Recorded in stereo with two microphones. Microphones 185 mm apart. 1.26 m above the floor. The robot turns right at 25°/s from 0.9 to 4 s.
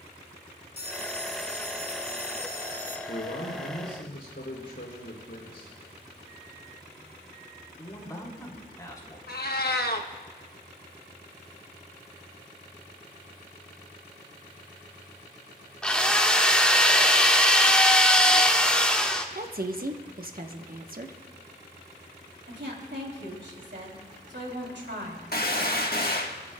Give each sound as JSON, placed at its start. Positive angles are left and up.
{"t": 0.8, "sound": "a bell", "azimuth_deg": 75, "distance_m": 1.6}
{"t": 3.1, "sound": "a man speaking", "side_deg": 80, "distance_m": 3.0}
{"t": 7.8, "sound": "a man speaking", "side_deg": 20, "distance_m": 3.5}
{"t": 9.3, "sound": "a cat meowing", "side_deg": 60, "distance_m": 1.0}
{"t": 15.8, "sound": "a drill", "side_deg": 5, "distance_m": 1.1}
{"t": 19.4, "sound": "a woman speaking", "side_deg": -55, "distance_m": 1.0}
{"t": 22.5, "sound": "a woman speaking", "side_deg": -80, "distance_m": 3.0}
{"t": 25.3, "sound": "a gunshot", "side_deg": 60, "distance_m": 1.3}